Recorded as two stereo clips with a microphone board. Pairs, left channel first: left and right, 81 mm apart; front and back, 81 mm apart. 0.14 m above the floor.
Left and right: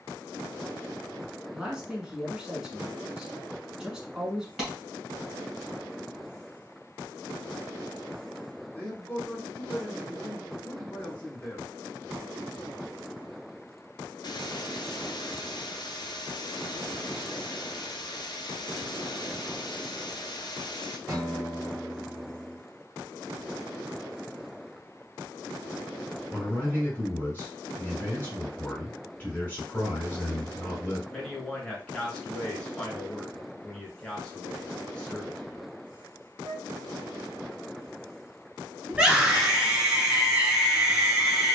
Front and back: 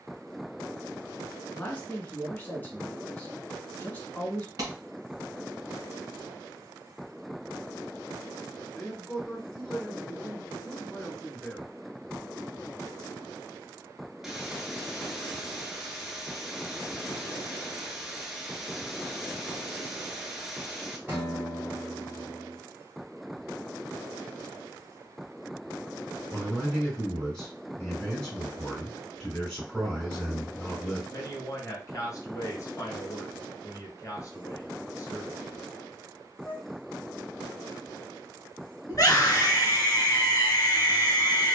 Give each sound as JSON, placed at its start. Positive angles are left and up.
{"t": 1.5, "sound": "a man speaking", "azimuth_deg": -20, "distance_m": 1.1}
{"t": 4.6, "sound": "a clap", "azimuth_deg": -175, "distance_m": 1.6}
{"t": 8.8, "sound": "a man speaking", "azimuth_deg": 75, "distance_m": 1.7}
{"t": 14.2, "sound": "a hiss", "azimuth_deg": 95, "distance_m": 0.6}
{"t": 21.1, "sound": "a guitar", "azimuth_deg": -135, "distance_m": 2.0}
{"t": 26.3, "sound": "a man speaking", "azimuth_deg": 65, "distance_m": 1.8}
{"t": 31.1, "sound": "a man speaking", "azimuth_deg": 15, "distance_m": 1.3}
{"t": 36.4, "sound": "a flute", "azimuth_deg": -95, "distance_m": 0.9}
{"t": 38.9, "sound": "a scream", "azimuth_deg": -15, "distance_m": 1.5}